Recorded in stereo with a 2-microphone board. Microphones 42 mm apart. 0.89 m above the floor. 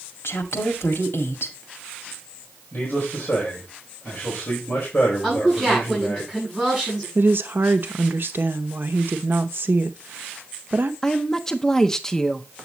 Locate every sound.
0.2 s a woman speaking: 75° left (ahead or behind), 1.9 m
2.7 s a man speaking: 40° left (ahead or behind), 4.5 m
5.2 s a woman speaking: 5° left (ahead or behind), 6 m
7.2 s a woman speaking: 55° right (ahead or behind), 0.8 m
11.0 s a woman speaking: 10° left (ahead or behind), 0.6 m